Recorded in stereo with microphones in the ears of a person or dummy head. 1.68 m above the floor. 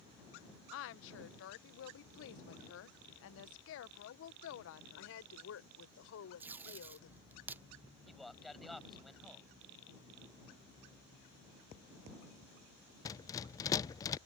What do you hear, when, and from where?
0.7 s a woman speaking: 70° left (ahead or behind)
5.0 s a woman speaking: 70° left (ahead or behind)
6.4 s tape being pulled: 10° right (ahead or behind)
8.1 s a man speaking: centre (ahead or behind)
13.1 s a rattle: 25° left (ahead or behind)